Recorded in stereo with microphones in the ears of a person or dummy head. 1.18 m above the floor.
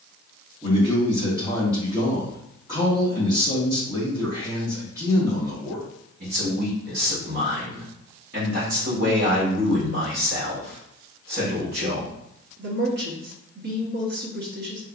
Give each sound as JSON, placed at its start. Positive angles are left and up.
{"t": 0.6, "sound": "a man speaking", "side_deg": -10, "distance_m": 2.0}
{"t": 6.2, "sound": "a man speaking", "side_deg": -45, "distance_m": 1.6}
{"t": 12.6, "sound": "a woman speaking", "side_deg": -45, "distance_m": 1.0}